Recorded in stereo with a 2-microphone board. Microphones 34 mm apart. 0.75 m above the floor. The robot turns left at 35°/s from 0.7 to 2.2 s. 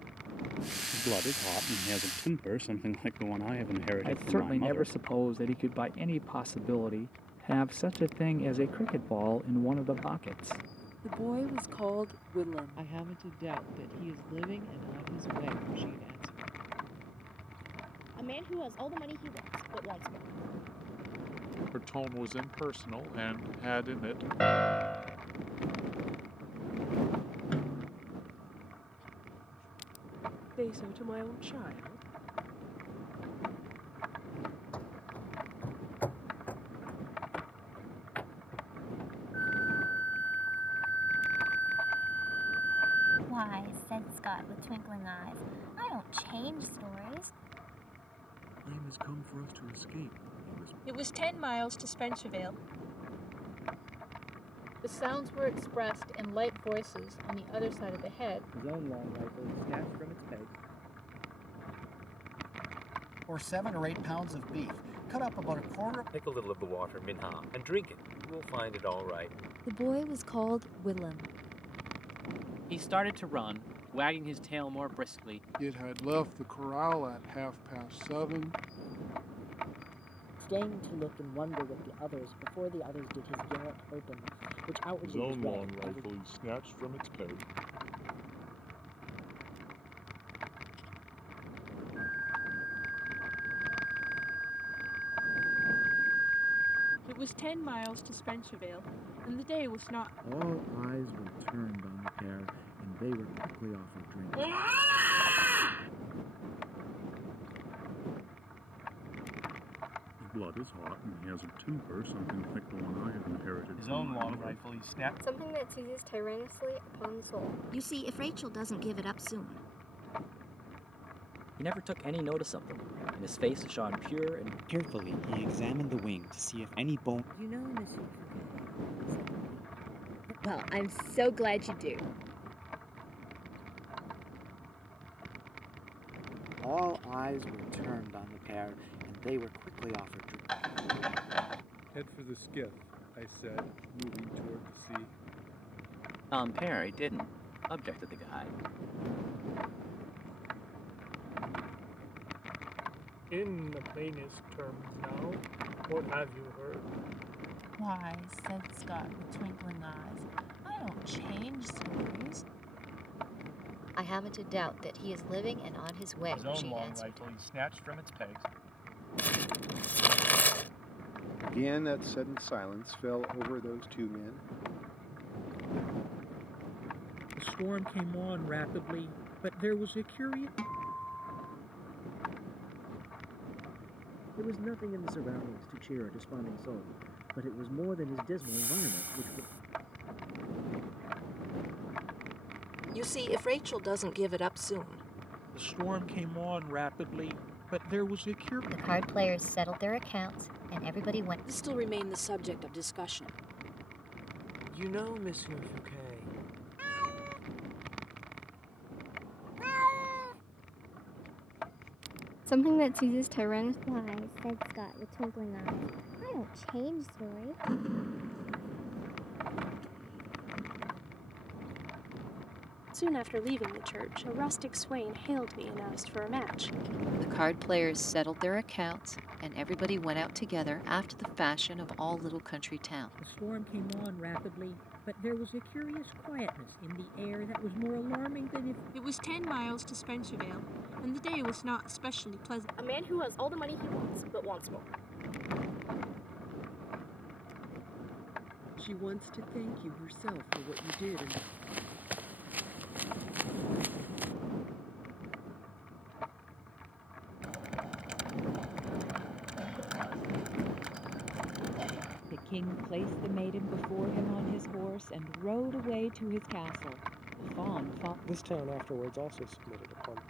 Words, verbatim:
His blood is hot, and he has a temper, something like the one I have inherited from my mother. I certainly never supposed that he could by any possibility have such a thing as a cricket ball in one of the pockets. The boy was called Woodland. I haven't a doubt that he is living and on his way, she answered. A man who has all the money he wants, but wants more. Her tone was impersonal and had in it say so to my own child. Why, said Scott with twinkling eyes, I don't change stories. Time has come for us to escape, he whispered. It was ten miles to Spencervale. The sounds were expressed in light voices on the other side of the head. His own long rifle snatched from its peg. Or seven or eight pounds of beef, cut up about a quarter. Take a little of the water, Minha, and drink it. We'll find it all right. The boy was called Willem. He started to run, wagging his tail more briskly. It had left the corral at half past seven. Staying to look and wonder with the others before the others did his garret open, which outwardly his own long rifle he snatched from its peg. It was ten miles to Spencervale, and the day was not. All eyes were turned on the pair, and they were quickly offered drinks. Blood is hot, and he has a temper, something like the one I have inherited. His own long rifle, he snapped. Something that seizes tyrannously upon the soul. You see, if Rachel doesn't give it up soon. He never took any notice of them, and his face shone pure and... Carefully, he examined the wing to see if any bone... You know, Monsieur Fouquet. Well, I'm so glad you do. All eyes were turned on the pair, and they were quickly offered drinks. Head for the skiff, I said, moving toward the sea. Tom Perry didn't, objected the guide. In the plainest terms now, what have you heard? Why, said Scott with twinkling eyes, I don't change stories. I haven't a doubt that he is living and on his way, his own she long answered. Rifle he snatched from its pegs. Again, that sudden silence fell over those two men. The storm came on rapidly, but there was a curious... There was nothing in the surroundings to cheer a desponding soul, but it was more than his dismal environment, which would... You see, if Rachel doesn't give it up soon. The storm came on rapidly, but there was a cure. The card players settled their accounts, and everybody went... This still remained the subject of discussion. You know, Monsieur Fouquet... Something that seizes tyrannous... Why, said Scott with twinkling eyes, I don't change stories. Soon after leaving the church, a rustic swain hailed me and asked for a match. The card players settled their accounts, and everybody went out together after the fashion of all little country towns. The storm came on rapidly, but there was a curious quietness in the air that was more alarming than if... It was ten miles to Spencervale, and the day was not especially pleasant. A man who has all the money he wants, but wants more. She wants to thank you herself for what you did. And... The king placed the maiden before him on his horse and rode away to his castle. The fawn fought. This town afterwards also submitted upon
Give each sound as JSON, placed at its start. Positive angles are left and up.
{"t": 0.9, "sound": "a man speaking", "azimuth_deg": 85}
{"t": 4.0, "sound": "a man speaking", "side_deg": 45}
{"t": 11.0, "sound": "a woman speaking", "side_deg": -65}
{"t": 12.8, "sound": "a woman speaking", "side_deg": -40}
{"t": 18.2, "sound": "a woman speaking", "side_deg": 35}
{"t": 21.7, "sound": "a man speaking", "side_deg": 25}
{"t": 24.4, "sound": "a piano", "side_deg": 20}
{"t": 27.5, "sound": "a snare drum", "side_deg": 30}
{"t": 30.6, "sound": "a woman speaking", "side_deg": -35}
{"t": 34.7, "sound": "running footsteps", "side_deg": 40}
{"t": 39.3, "sound": "a flute", "side_deg": 60}
{"t": 43.3, "sound": "a woman speaking", "side_deg": -60}
{"t": 48.6, "sound": "a man speaking", "side_deg": -70}
{"t": 50.9, "sound": "a woman speaking", "side_deg": 20}
{"t": 54.8, "sound": "a woman speaking", "side_deg": 0}
{"t": 58.5, "sound": "a man speaking", "side_deg": -90}
{"t": 63.3, "sound": "a man speaking", "side_deg": 0}
{"t": 66.1, "sound": "a man speaking", "side_deg": 75}
{"t": 69.7, "sound": "a woman speaking", "side_deg": -10}
{"t": 72.7, "sound": "a man speaking", "side_deg": -25}
{"t": 75.6, "sound": "a man speaking", "side_deg": -25}
{"t": 80.4, "sound": "a man speaking", "side_deg": 45}
{"t": 85.0, "sound": "a man speaking", "side_deg": 35}
{"t": 92.0, "sound": "a flute", "side_deg": -40}
{"t": 97.1, "sound": "a woman speaking", "side_deg": 55}
{"t": 100.2, "sound": "a man speaking", "side_deg": -80}
{"t": 104.3, "sound": "a scream", "side_deg": -85}
{"t": 110.2, "sound": "a man speaking", "side_deg": -80}
{"t": 113.8, "sound": "a man speaking", "side_deg": 50}
{"t": 115.2, "sound": "a woman speaking", "side_deg": 70}
{"t": 117.7, "sound": "a woman speaking", "side_deg": 10}
{"t": 121.6, "sound": "a man speaking", "side_deg": -25}
{"t": 124.7, "sound": "a man speaking", "side_deg": -10}
{"t": 127.3, "sound": "a woman speaking", "side_deg": -80}
{"t": 130.4, "sound": "a woman speaking", "side_deg": 10}
{"t": 136.6, "sound": "a man speaking", "side_deg": -70}
{"t": 140.5, "sound": "a squeak", "side_deg": 25}
{"t": 141.9, "sound": "a man speaking", "side_deg": 80}
{"t": 146.3, "sound": "a man speaking", "side_deg": 35}
{"t": 153.3, "sound": "a woman speaking", "side_deg": -65}
{"t": 157.8, "sound": "a woman speaking", "side_deg": 0}
{"t": 164.0, "sound": "a woman speaking", "side_deg": 20}
{"t": 166.3, "sound": "a man speaking", "side_deg": -45}
{"t": 169.2, "sound": "crumpling", "side_deg": 75}
{"t": 171.4, "sound": "a man speaking", "side_deg": 55}
{"t": 177.4, "sound": "a man speaking", "side_deg": 60}
{"t": 180.6, "sound": "a guitar", "side_deg": 35}
{"t": 184.4, "sound": "a man speaking", "side_deg": 20}
{"t": 188.4, "sound": "a whoosh", "side_deg": -70}
{"t": 192.9, "sound": "a woman speaking", "side_deg": -5}
{"t": 195.5, "sound": "a man speaking", "side_deg": -35}
{"t": 198.7, "sound": "a woman speaking", "side_deg": 45}
{"t": 201.5, "sound": "a woman speaking", "side_deg": -5}
{"t": 204.7, "sound": "a woman speaking", "side_deg": -70}
{"t": 206.8, "sound": "a cat meowing", "side_deg": -65}
{"t": 212.5, "sound": "a woman speaking", "side_deg": 50}
{"t": 213.9, "sound": "a woman speaking", "side_deg": 5}
{"t": 217.6, "sound": "a door slam", "side_deg": -5}
{"t": 222.9, "sound": "a woman speaking", "side_deg": -15}
{"t": 227.2, "sound": "a woman speaking", "side_deg": 10}
{"t": 233.2, "sound": "a man speaking", "side_deg": 65}
{"t": 238.9, "sound": "a woman speaking", "side_deg": 10}
{"t": 242.8, "sound": "a woman speaking", "side_deg": 75}
{"t": 248.8, "sound": "a woman speaking", "side_deg": 40}
{"t": 250.5, "sound": "running footsteps", "side_deg": -45}
{"t": 257.4, "sound": "typing on a keyboard", "side_deg": -30}
{"t": 262.3, "sound": "a woman speaking", "side_deg": 30}
{"t": 268.2, "sound": "a man speaking", "side_deg": 10}